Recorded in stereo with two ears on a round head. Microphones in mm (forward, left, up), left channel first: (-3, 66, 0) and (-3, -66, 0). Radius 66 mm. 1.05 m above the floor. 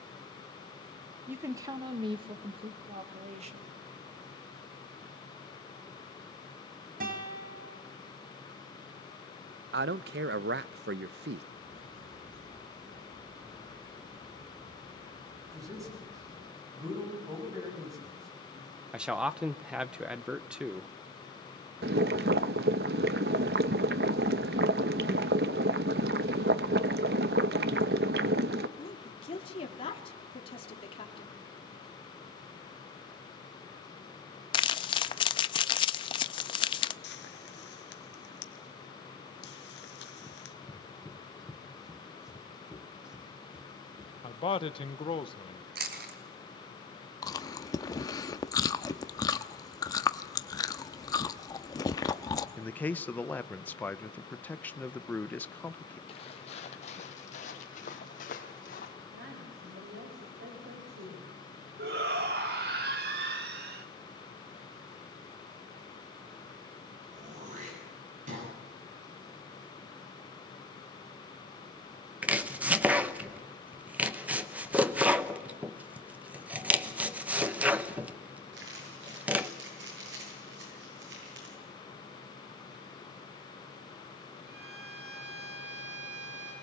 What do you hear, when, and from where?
1.3 s a woman speaking: 10° right (ahead or behind), 0.9 m; by 3.8 s 45° right (ahead or behind), 2.5 m
7.0 s a guitar: 60° right (ahead or behind), 3.5 m
9.7 s a man speaking: 75° right (ahead or behind), 0.5 m
11.5 s a bird: 65° right (ahead or behind), 8.5 m
15.5 s a man speaking: 20° right (ahead or behind), 6.5 m
18.9 s a man speaking: 5° right (ahead or behind), 0.6 m
21.8 s boiling: 75° right (ahead or behind), 0.7 m
28.8 s a woman speaking: 40° left (ahead or behind), 3 m
34.5 s crumpling: 30° left (ahead or behind), 0.6 m
37.0 s frying: 85° left, 1.3 m
40.3 s running footsteps: 5° left (ahead or behind), 1.7 m; by 44.1 s 5° right (ahead or behind), 3.5 m
44.2 s a man speaking: 35° left (ahead or behind), 0.8 m
45.8 s chewing: 65° right (ahead or behind), 3 m
47.2 s chewing: 25° left (ahead or behind), 0.9 m
52.6 s a man speaking: 10° left (ahead or behind), 0.6 m
56.1 s footsteps: 40° left (ahead or behind), 2.5 m; by 58.9 s 60° left (ahead or behind), 3.5 m
59.1 s a woman speaking: 70° right (ahead or behind), 4.5 m
61.8 s a shout: 75° right (ahead or behind), 2 m
67.1 s throat clearing: 50° right (ahead or behind), 7.5 m
72.2 s chopping: 10° right (ahead or behind), 0.9 m
78.5 s crumpling: 85° right, 9.5 m
84.5 s a violin: 80° right, 9 m